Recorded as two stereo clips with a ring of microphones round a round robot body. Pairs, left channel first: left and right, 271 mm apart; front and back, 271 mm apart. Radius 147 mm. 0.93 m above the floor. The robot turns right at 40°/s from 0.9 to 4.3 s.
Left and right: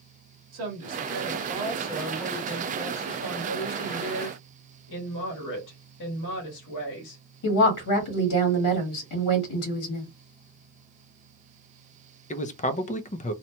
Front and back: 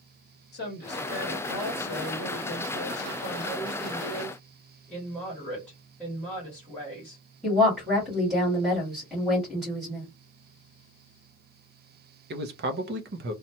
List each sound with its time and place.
0.5 s a woman speaking: 50° right, 1.5 m; by 7.2 s 85° left, 1.5 m
7.4 s a woman speaking: 95° left, 1.5 m
12.3 s a man speaking: 145° left, 0.5 m